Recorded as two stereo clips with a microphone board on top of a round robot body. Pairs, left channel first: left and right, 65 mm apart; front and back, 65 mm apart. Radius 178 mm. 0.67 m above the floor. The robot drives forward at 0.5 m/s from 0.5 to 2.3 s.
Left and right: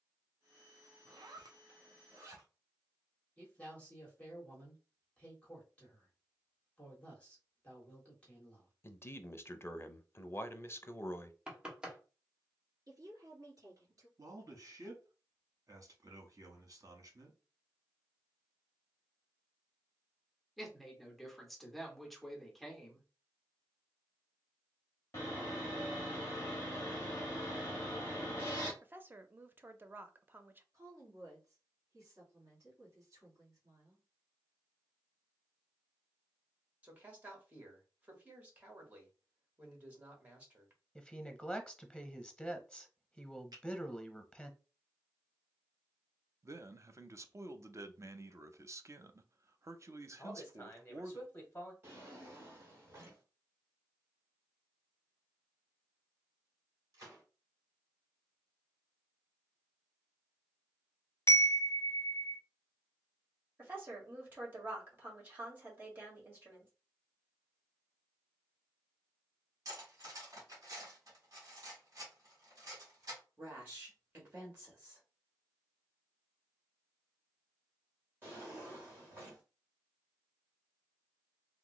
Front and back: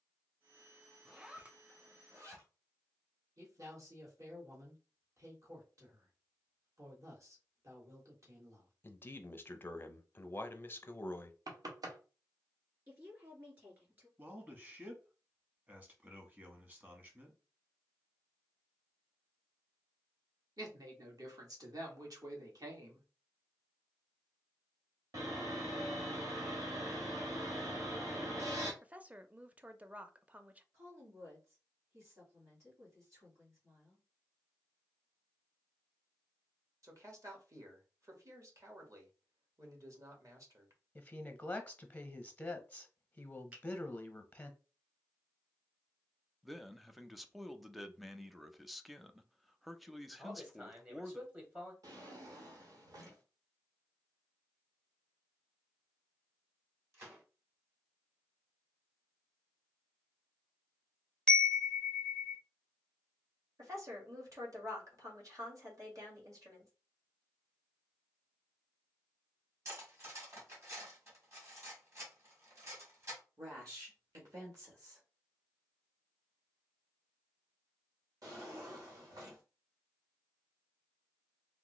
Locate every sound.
1.1 s a zipper: 95° right, 0.7 m; by 2.5 s 135° right, 1.0 m
3.4 s a man speaking: 155° left, 1.5 m
8.8 s a man speaking: 45° left, 0.6 m
11.5 s knocking: 165° right, 0.9 m
12.9 s a woman speaking: 120° right, 2 m
14.2 s a man speaking: 120° right, 1.2 m
20.6 s a woman speaking: straight behind, 1.4 m
25.1 s sawing: 145° left, 1.1 m
28.8 s a woman speaking: 125° right, 0.6 m
30.7 s a woman speaking: 135° right, 2 m
36.8 s a man speaking: 155° right, 1.4 m
41.0 s a woman speaking: 30° left, 0.8 m
43.5 s a finger snap: 115° right, 1.3 m
46.4 s a man speaking: 95° right, 0.6 m
50.2 s a man speaking: 130° left, 1.2 m
51.8 s a drawer: 150° right, 0.8 m
56.9 s a gunshot: 130° right, 1.8 m
61.3 s a chime: 70° left, 0.7 m
63.6 s a woman speaking: 150° right, 1.7 m
69.7 s cutlery clinking: 130° right, 1.7 m
73.4 s a woman speaking: 150° right, 1.1 m
78.2 s a drawer: 150° right, 1.3 m